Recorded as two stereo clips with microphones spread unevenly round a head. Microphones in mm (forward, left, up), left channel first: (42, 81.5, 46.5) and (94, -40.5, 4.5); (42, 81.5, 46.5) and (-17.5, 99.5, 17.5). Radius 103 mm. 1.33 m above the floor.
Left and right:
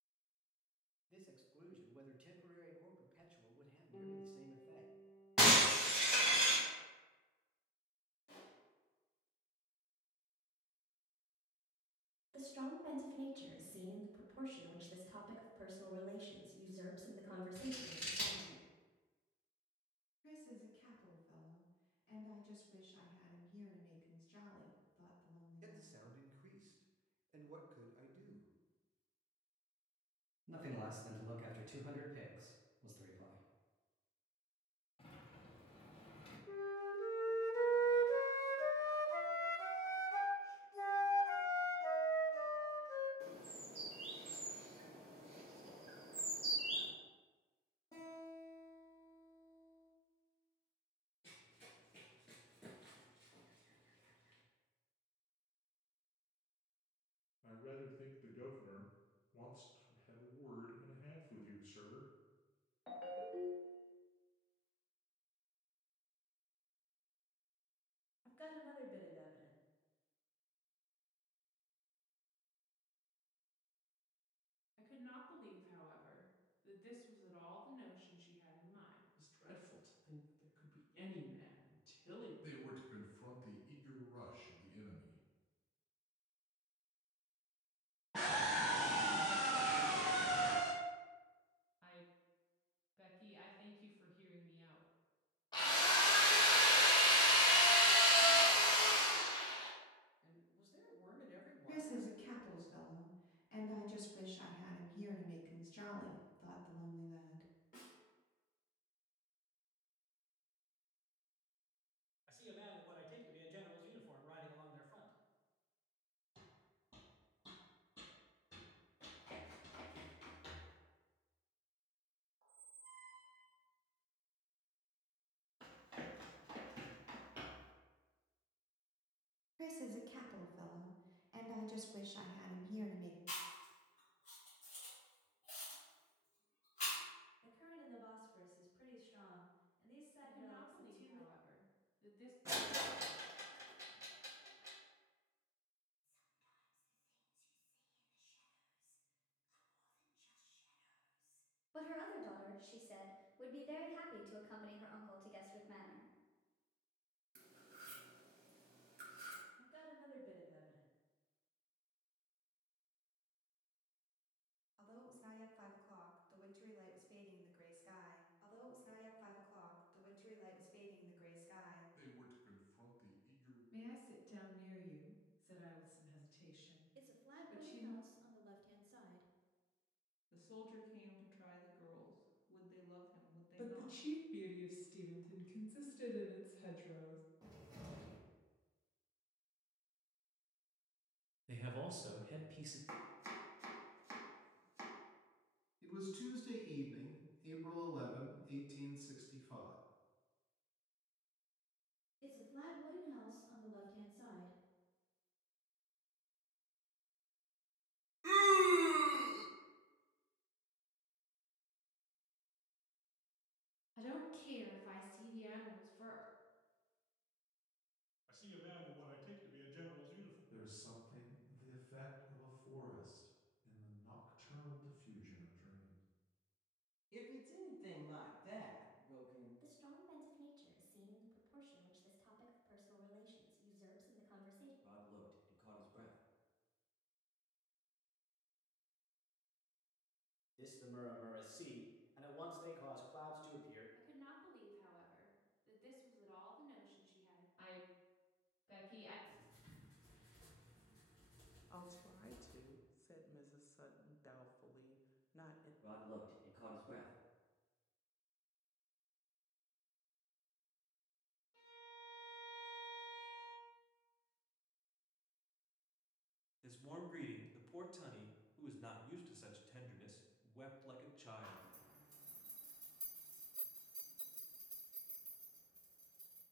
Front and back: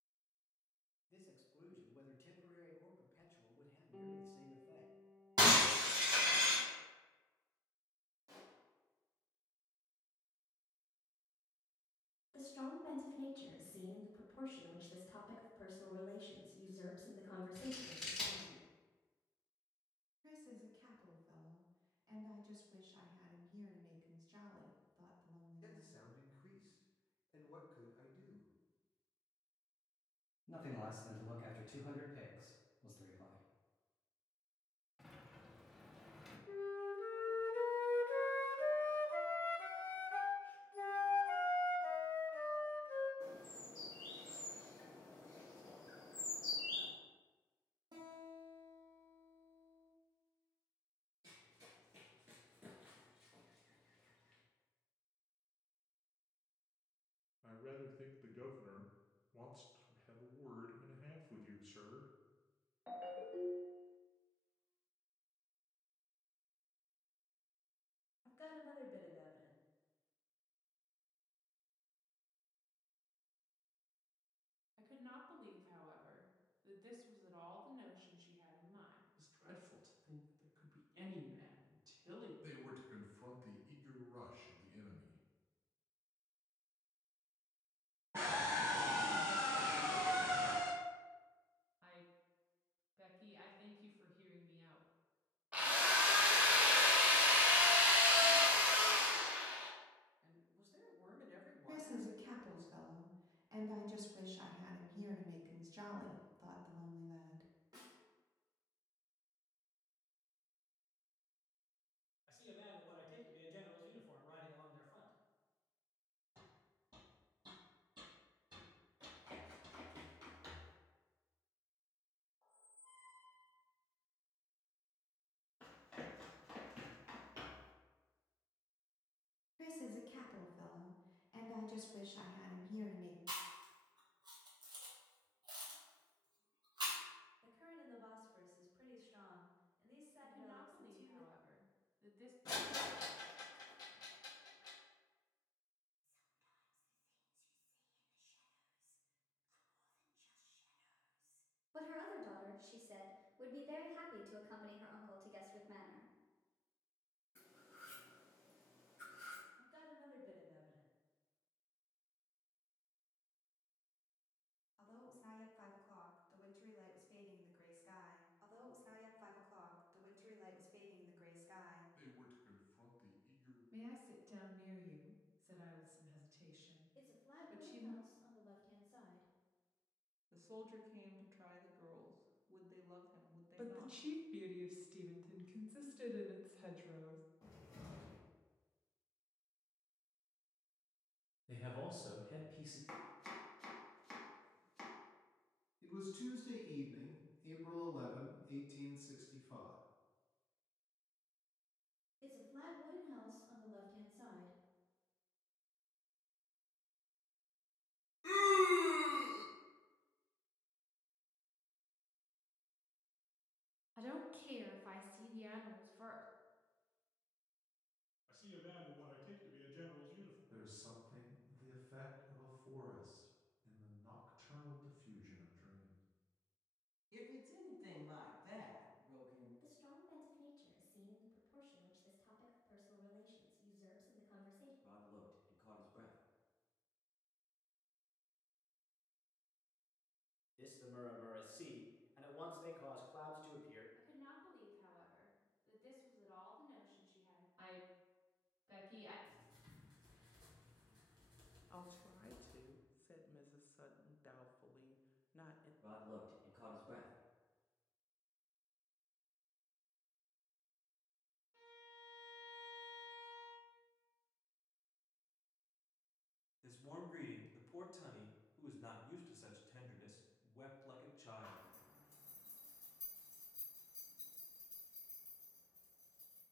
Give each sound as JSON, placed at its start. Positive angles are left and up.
{"t": 1.1, "sound": "a man speaking", "azimuth_deg": 20, "distance_m": 0.9}
{"t": 3.9, "sound": "a piano", "azimuth_deg": 75, "distance_m": 0.9}
{"t": 5.4, "sound": "breaking glass", "azimuth_deg": 180, "distance_m": 1.3}
{"t": 8.3, "sound": "a pop", "azimuth_deg": 145, "distance_m": 1.2}
{"t": 12.3, "sound": "a woman speaking", "azimuth_deg": -30, "distance_m": 1.4}
{"t": 17.6, "sound": "scissors", "azimuth_deg": 45, "distance_m": 1.4}
{"t": 20.2, "sound": "a woman speaking", "azimuth_deg": 150, "distance_m": 1.3}
{"t": 25.6, "sound": "a man speaking", "azimuth_deg": -40, "distance_m": 0.8}
{"t": 30.5, "sound": "a man speaking", "azimuth_deg": -45, "distance_m": 1.3}
{"t": 35.0, "sound": "a sliding door", "azimuth_deg": 70, "distance_m": 0.7}
{"t": 36.5, "sound": "a flute", "azimuth_deg": 45, "distance_m": 0.6}
{"t": 43.2, "sound": "a bird", "azimuth_deg": -20, "distance_m": 1.3}
{"t": 47.9, "sound": "a guitar", "azimuth_deg": 165, "distance_m": 1.0}
{"t": 51.2, "sound": "running footsteps", "azimuth_deg": 145, "distance_m": 1.6}
{"t": 57.4, "sound": "a man speaking", "azimuth_deg": 105, "distance_m": 0.7}
{"t": 62.9, "sound": "a ringtone", "azimuth_deg": 75, "distance_m": 0.8}
{"t": 68.2, "sound": "a woman speaking", "azimuth_deg": 35, "distance_m": 1.3}
{"t": 74.8, "sound": "a woman speaking", "azimuth_deg": 160, "distance_m": 0.7}
{"t": 79.2, "sound": "a woman speaking", "azimuth_deg": 155, "distance_m": 1.4}
{"t": 82.4, "sound": "a man speaking", "azimuth_deg": 130, "distance_m": 1.9}
{"t": 88.1, "sound": "a scream", "azimuth_deg": -150, "distance_m": 0.8}
{"t": 91.8, "sound": "a woman speaking", "azimuth_deg": -155, "distance_m": 0.8}
{"t": 95.5, "sound": "a drill", "azimuth_deg": 85, "distance_m": 0.9}
{"t": 100.2, "sound": "a man speaking", "azimuth_deg": 115, "distance_m": 1.5}
{"t": 101.7, "sound": "a woman speaking", "azimuth_deg": 130, "distance_m": 1.0}
{"t": 107.7, "sound": "a snare drum", "azimuth_deg": 165, "distance_m": 1.3}
{"t": 112.3, "sound": "a man speaking", "azimuth_deg": 5, "distance_m": 1.8}
{"t": 116.3, "sound": "footsteps", "azimuth_deg": -110, "distance_m": 1.3}
{"t": 119.0, "sound": "running footsteps", "azimuth_deg": 165, "distance_m": 1.8}
{"t": 122.4, "sound": "a squeak", "azimuth_deg": -60, "distance_m": 0.5}
{"t": 125.6, "sound": "running footsteps", "azimuth_deg": -5, "distance_m": 1.9}
{"t": 129.6, "sound": "a woman speaking", "azimuth_deg": -10, "distance_m": 0.9}
{"t": 133.3, "sound": "chewing", "azimuth_deg": 165, "distance_m": 0.9}
{"t": 137.4, "sound": "a woman speaking", "azimuth_deg": 135, "distance_m": 2.0}
{"t": 140.2, "sound": "a woman speaking", "azimuth_deg": 120, "distance_m": 1.6}
{"t": 142.4, "sound": "a rattle", "azimuth_deg": 0, "distance_m": 1.1}
{"t": 146.0, "sound": "whispering", "azimuth_deg": 130, "distance_m": 1.5}
{"t": 151.7, "sound": "a woman speaking", "azimuth_deg": -155, "distance_m": 0.7}
{"t": 157.3, "sound": "cutlery clinking", "azimuth_deg": -65, "distance_m": 0.9}
{"t": 159.6, "sound": "a woman speaking", "azimuth_deg": 170, "distance_m": 1.3}
{"t": 164.8, "sound": "a woman speaking", "azimuth_deg": -5, "distance_m": 1.3}
{"t": 168.4, "sound": "a woman speaking", "azimuth_deg": 115, "distance_m": 1.2}
{"t": 171.9, "sound": "a man speaking", "azimuth_deg": 45, "distance_m": 1.2}
{"t": 173.7, "sound": "a woman speaking", "azimuth_deg": 135, "distance_m": 1.3}
{"t": 176.9, "sound": "a woman speaking", "azimuth_deg": -85, "distance_m": 0.6}
{"t": 180.3, "sound": "a woman speaking", "azimuth_deg": 140, "distance_m": 0.8}
{"t": 183.6, "sound": "a woman speaking", "azimuth_deg": 90, "distance_m": 1.1}
{"t": 187.4, "sound": "a cupboard door", "azimuth_deg": 0, "distance_m": 1.2}
{"t": 191.5, "sound": "a man speaking", "azimuth_deg": -60, "distance_m": 0.7}
{"t": 192.9, "sound": "chopping", "azimuth_deg": 15, "distance_m": 0.8}
{"t": 195.8, "sound": "a man speaking", "azimuth_deg": 20, "distance_m": 1.6}
{"t": 202.2, "sound": "a woman speaking", "azimuth_deg": 125, "distance_m": 1.2}
{"t": 208.2, "sound": "a scream", "azimuth_deg": 0, "distance_m": 0.7}
{"t": 214.0, "sound": "a woman speaking", "azimuth_deg": 95, "distance_m": 0.6}
{"t": 218.3, "sound": "a man speaking", "azimuth_deg": -10, "distance_m": 1.3}
{"t": 220.5, "sound": "a man speaking", "azimuth_deg": 160, "distance_m": 1.0}
{"t": 227.1, "sound": "a woman speaking", "azimuth_deg": 175, "distance_m": 2.0}
{"t": 229.6, "sound": "a woman speaking", "azimuth_deg": -5, "distance_m": 1.8}
{"t": 234.8, "sound": "a man speaking", "azimuth_deg": -15, "distance_m": 1.3}
{"t": 240.6, "sound": "a man speaking", "azimuth_deg": 45, "distance_m": 0.9}
{"t": 243.9, "sound": "a woman speaking", "azimuth_deg": 0, "distance_m": 1.9}
{"t": 247.6, "sound": "a woman speaking", "azimuth_deg": 155, "distance_m": 1.6}
{"t": 249.2, "sound": "writing", "azimuth_deg": 175, "distance_m": 0.9}
{"t": 251.7, "sound": "a woman speaking", "azimuth_deg": 45, "distance_m": 0.6}
{"t": 255.8, "sound": "a man speaking", "azimuth_deg": 130, "distance_m": 1.2}
{"t": 261.5, "sound": "a violin", "azimuth_deg": 110, "distance_m": 1.3}
{"t": 266.6, "sound": "a man speaking", "azimuth_deg": 25, "distance_m": 1.0}
{"t": 271.4, "sound": "a zipper", "azimuth_deg": 0, "distance_m": 1.8}